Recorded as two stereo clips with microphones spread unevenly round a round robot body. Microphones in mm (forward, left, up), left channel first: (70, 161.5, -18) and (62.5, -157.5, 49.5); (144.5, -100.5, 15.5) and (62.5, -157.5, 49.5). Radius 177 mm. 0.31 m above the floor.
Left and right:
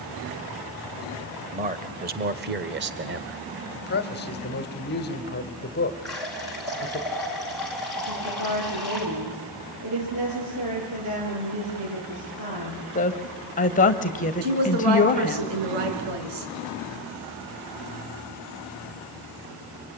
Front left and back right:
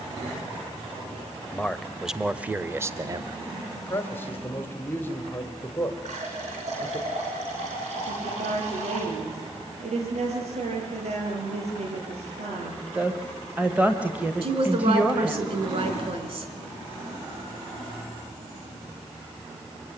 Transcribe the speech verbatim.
Mark was more furious than ever. The preface is the most amusing part of the book. With regard to ladies, it is necessary for them with visiting at this time. That I thought to get it she was into the right yours. In the right place.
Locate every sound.
1.5 s a man speaking: 20° right, 1.4 m; by 3.4 s 115° right, 1.1 m
3.7 s a man speaking: 70° left, 1.7 m
6.0 s a running tap: 175° left, 3 m
8.1 s a woman speaking: 145° right, 7 m
12.9 s a woman speaking: 120° left, 1.2 m
14.4 s a woman speaking: 115° right, 4 m